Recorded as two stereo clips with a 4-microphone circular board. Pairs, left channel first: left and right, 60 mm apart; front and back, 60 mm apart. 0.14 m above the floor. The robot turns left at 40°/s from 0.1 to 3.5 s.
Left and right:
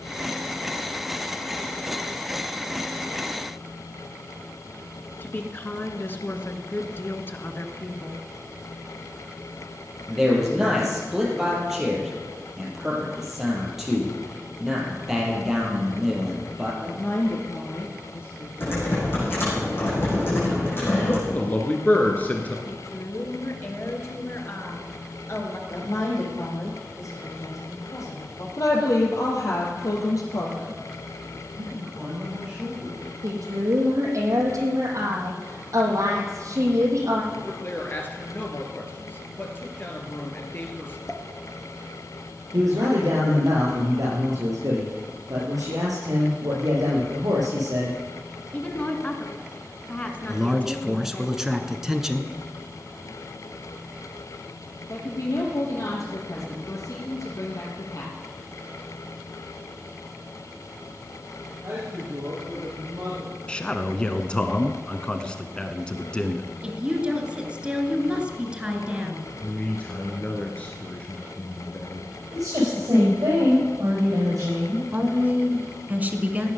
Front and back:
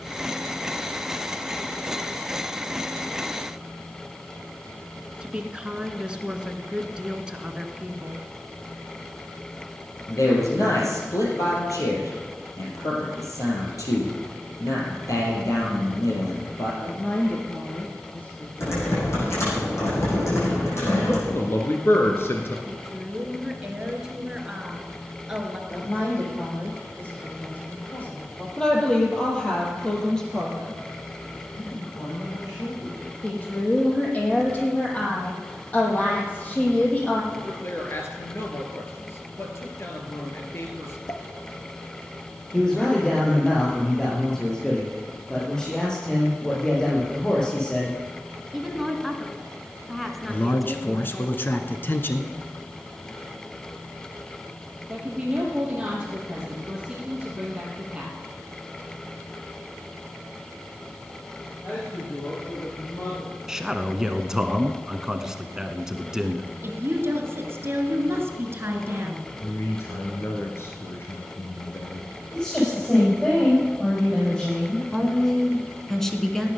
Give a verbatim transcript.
To be kind is worth a good deal to other people. There was nice split bottom chairs, and perfectly sound too, not bagged down in the middle and buckled. Mind it, Molly. We'll see. The lovely bird, said T- He drew her air to her eye. A lucky Don't mind it, Molly. This is a genuine present. But I believe I'll have Pilgrim's Progress. You can climb on my shoulder. He drew her air to her eye. Alas, she knew the art. The bricklayer asked her no more questions, but took down a broom and gave her some. He was rather down in the mouth when he got home to his goody, but when she asked him what he had done with the horse, he said, Even Lord Upham. Perhaps not. A large force will attract attention. There could be no holding on to the present nor seeking to bring back the past. As usual, it was mother. Shadow, yelled Tom, unconsciously adding to the din. If you don't sit still, you must be tied down. In the meantime, another excursion came to Betty. It's just the same thing, argued Emma Jane. Only, and she began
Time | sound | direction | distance
5.2 | a woman speaking | 115° left | 1.4 m
10.1 | a man speaking | 5° right | 4.5 m
16.8 | a woman speaking | 50° left | 2 m
18.6 | typing on a keyboard | 40° left | 7 m
21.3 | a man speaking | 35° left | 1.8 m
22.6 | a woman speaking | 105° left | 2.5 m
25.7 | a woman speaking | 60° left | 6 m
28.6 | a woman speaking | 75° left | 3.5 m
31.6 | a man speaking | 20° right | 8 m
33.2 | a woman speaking | 65° right | 4.5 m
37.3 | a man speaking | 40° left | 2.5 m
41.1 | a pop | straight ahead | 2 m
42.5 | a man speaking | 75° right | 8.5 m
48.5 | a woman speaking | 85° left | 1.7 m
50.3 | a man speaking | 10° right | 1.3 m
54.9 | a woman speaking | 110° left | 4.5 m
61.6 | a man speaking | 40° right | 4.5 m
63.5 | a man speaking | 120° left | 1.0 m
66.6 | a woman speaking | 155° right | 2 m
69.4 | a man speaking | 25° left | 1.8 m
72.3 | a woman speaking | 75° right | 7 m
74.9 | a woman speaking | 75° right | 1.7 m